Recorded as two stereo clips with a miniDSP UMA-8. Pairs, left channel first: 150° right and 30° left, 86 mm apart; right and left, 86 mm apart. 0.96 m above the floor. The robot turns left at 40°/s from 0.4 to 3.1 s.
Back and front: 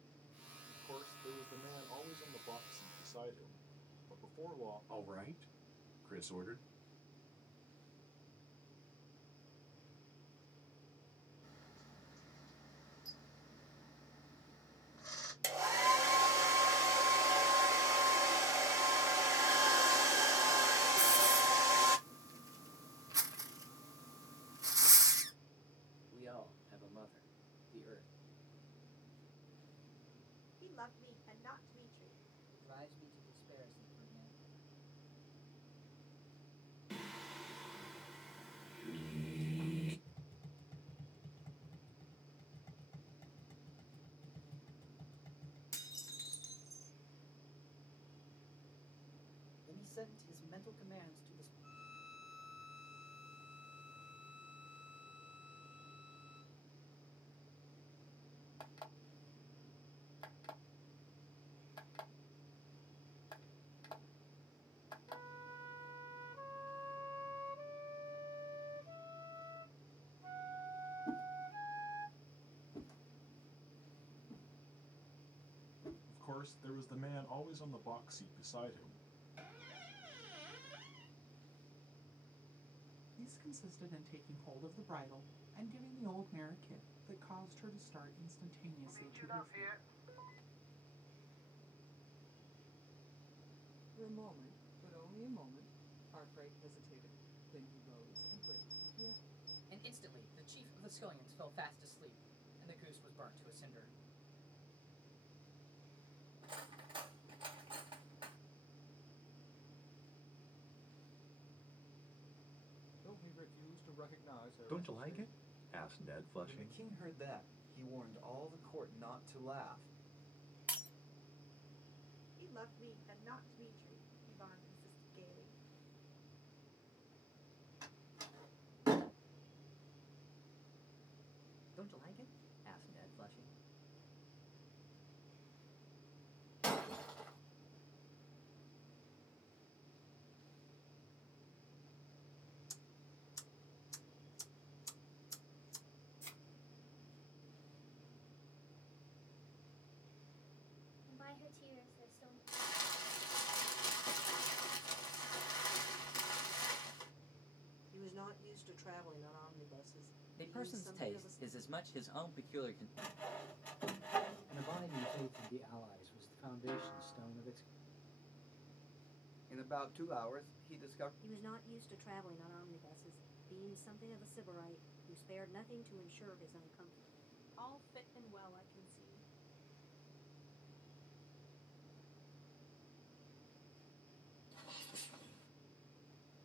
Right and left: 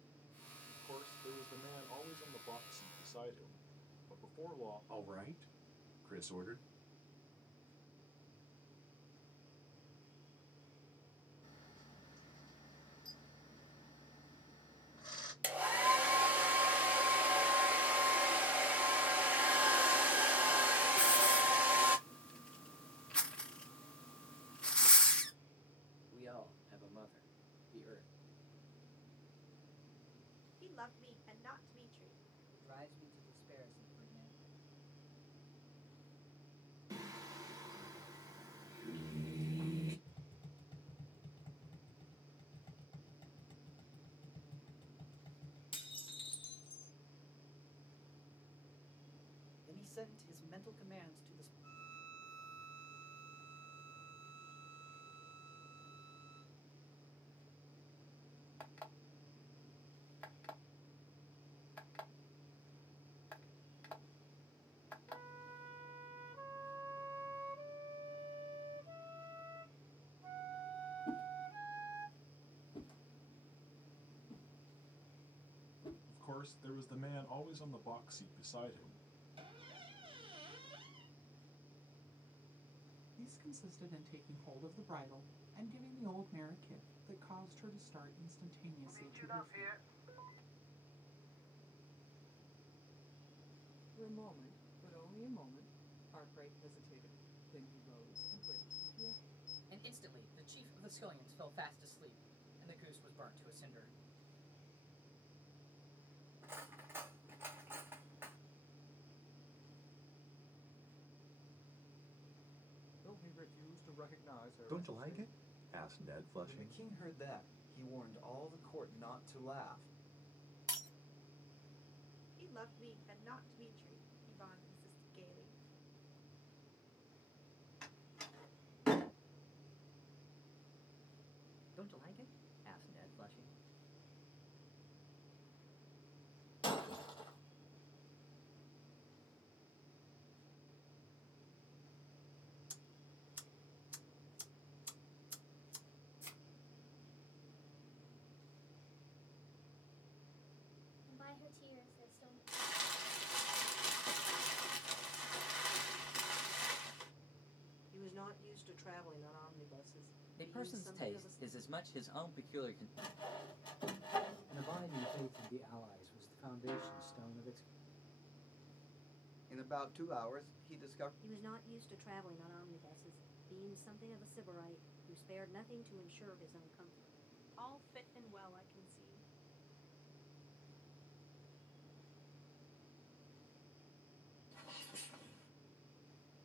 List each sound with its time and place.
0.7 s a man speaking: 85° left, 0.8 m; by 4.8 s 15° right, 0.8 m
4.9 s a man speaking: 60° left, 1.0 m
11.4 s a camera shutter: 105° right, 1.6 m
15.4 s a hair dryer: 30° left, 0.6 m
21.0 s a hiss: 10° right, 0.6 m
26.1 s a man speaking: 35° left, 0.9 m
30.6 s a woman speaking: 175° left, 0.9 m
32.5 s a man speaking: 30° left, 0.8 m
36.9 s singing: 120° left, 0.6 m
40.1 s tapping: 110° right, 1.3 m
45.7 s dishes clattering: 100° right, 0.5 m
49.7 s a man speaking: straight behind, 0.9 m
51.6 s a violin: 50° right, 0.8 m
58.6 s an alarm clock: 160° right, 0.8 m
65.1 s a flute: 55° left, 1.0 m
71.1 s a whoosh: 110° right, 0.5 m
76.1 s a man speaking: 105° right, 1.4 m
79.4 s a squeak: 100° left, 0.7 m
83.2 s a woman speaking: 70° left, 1.0 m
88.9 s a man speaking: 50° left, 0.9 m
94.0 s a woman speaking: 25° right, 0.5 m
98.2 s an alarm clock: 135° right, 1.0 m
99.7 s a man speaking: 55° left, 1.0 m
106.4 s cutlery clinking: 25° left, 0.7 m
113.0 s a man speaking: 140° right, 0.5 m
114.7 s a man speaking: 140° left, 0.6 m
116.5 s a man speaking: 30° right, 1.1 m
120.7 s breaking glass: 90° left, 0.8 m
122.4 s a woman speaking: 5° right, 1.1 m
127.8 s a door slam: 10° right, 1.1 m
131.8 s a man speaking: 140° right, 0.5 m
136.6 s breaking glass: 75° right, 1.0 m
142.7 s ticking: 160° left, 0.6 m
146.2 s a thud: 155° left, 0.7 m
151.1 s a woman speaking: 110° right, 1.3 m
152.5 s crumpling: 175° left, 1.1 m
157.9 s a woman speaking: 20° right, 1.0 m
160.4 s a man speaking: 115° right, 0.6 m
163.0 s sawing: 85° right, 0.7 m
164.5 s a man speaking: 130° right, 1.0 m
166.7 s a snare drum: 115° right, 0.9 m
169.5 s a man speaking: 155° right, 0.5 m
171.2 s a woman speaking: 155° left, 0.7 m
177.6 s a woman speaking: 170° right, 0.7 m
184.5 s a sneeze: 145° right, 0.6 m